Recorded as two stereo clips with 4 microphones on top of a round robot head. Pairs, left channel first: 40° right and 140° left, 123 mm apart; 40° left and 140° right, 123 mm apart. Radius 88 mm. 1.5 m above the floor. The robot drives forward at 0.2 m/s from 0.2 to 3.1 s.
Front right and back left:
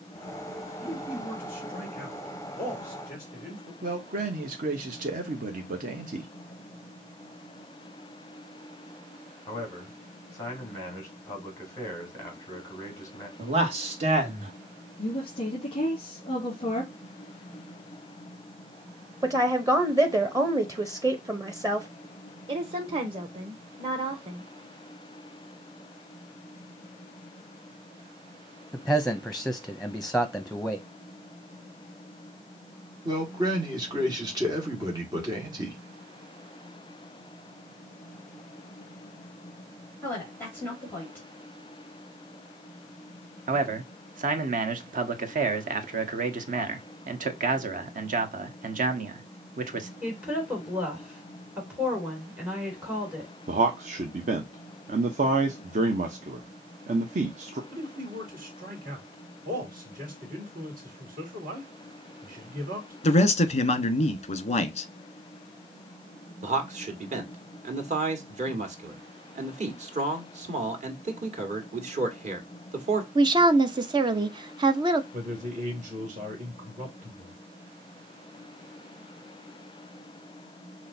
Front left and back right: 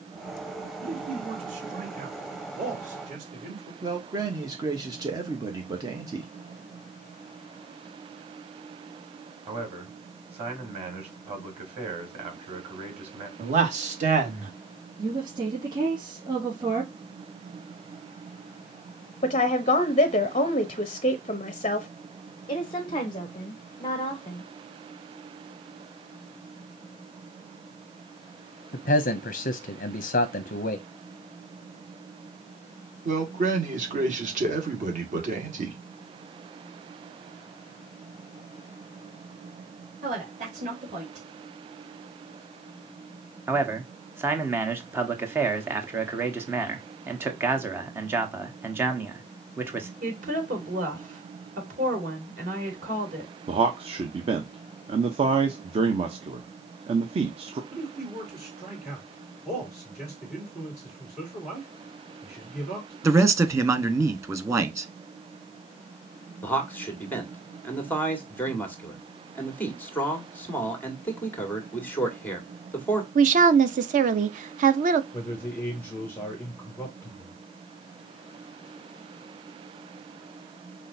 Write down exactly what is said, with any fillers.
Maybe you want to show me how false just means. Well, Granny is gracious to everybody but Auntie. However, Simon managed the public affairs after a courageous man. Alas, Stan! You have stated the case, Oglethorpe. But I have gone thither only to escape from myself. It is sometimes open, not often. The peasant persisted and besought them to wait. Well, Granny is gracious to everybody but Auntie. However, that's not the point. However, Simon managed public affairs after a courageous manner, and took Gazara and Joppa and Jamnia, which was... He'd put up a bluff, a poor one, and I had called it. The hocks should be bent, and the thighs very muscular, and the feet strong. If we were to strike out all suggestive influences from social life, we should give up. The rest of him underneath was white. The hocks should be bent, and the thighs very muscular, and the feet strong, small, and thickly covered with short hair. The fourth... We shall necessarily have little... Whether the angels are incorruptible.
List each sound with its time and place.
0.8 s a man speaking: 115° right, 3 m; by 3.7 s 120° right, 3.5 m
3.8 s a man speaking: 155° left, 0.9 m
9.5 s a man speaking: 105° right, 3 m
13.4 s a man speaking: 175° right, 1.8 m
15.0 s a woman speaking: 90° right, 3 m
19.2 s a woman speaking: 80° left, 0.7 m
22.5 s a woman speaking: 95° left, 0.8 m
28.7 s a man speaking: 50° left, 0.5 m
33.0 s a man speaking: 160° right, 1.8 m
40.0 s a woman speaking: 115° right, 2.5 m
43.5 s a man speaking: 145° left, 1.2 m
50.0 s a woman speaking: 140° right, 3 m
53.5 s a man speaking: 170° left, 0.7 m
57.7 s a man speaking: 145° left, 2.5 m
63.0 s a man speaking: 75° right, 1.1 m
66.4 s a man speaking: 115° left, 1.5 m
73.2 s a woman speaking: 160° right, 0.8 m
75.1 s a man speaking: 115° left, 1.8 m